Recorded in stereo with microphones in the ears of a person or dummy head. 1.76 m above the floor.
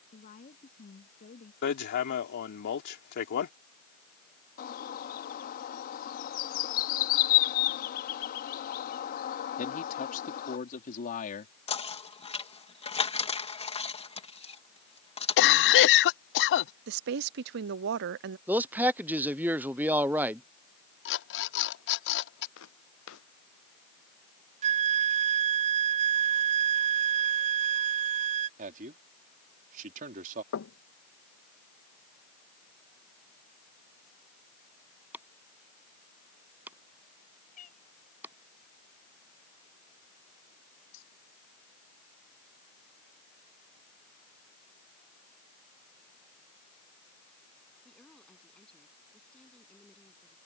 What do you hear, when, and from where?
0.1 s a woman speaking: 45° left (ahead or behind)
1.6 s hammering: 60° left (ahead or behind)
4.6 s a bird: 50° left (ahead or behind)
9.6 s a man speaking: 45° left (ahead or behind)
11.7 s knocking: 35° left (ahead or behind)
15.4 s a cough: 60° left (ahead or behind)
16.9 s a woman speaking: 60° right (ahead or behind)
18.5 s a man speaking: 10° right (ahead or behind)
21.1 s an alarm clock: 60° left (ahead or behind)
22.6 s footsteps: 75° left (ahead or behind)
24.6 s a flute: 35° right (ahead or behind)
28.6 s a man speaking: 45° right (ahead or behind)
30.5 s knocking: 75° left (ahead or behind)
35.1 s chopping: 10° right (ahead or behind)
37.6 s a cat meowing: 45° left (ahead or behind)
40.9 s keys jangling: 80° left
47.9 s a woman speaking: 5° left (ahead or behind)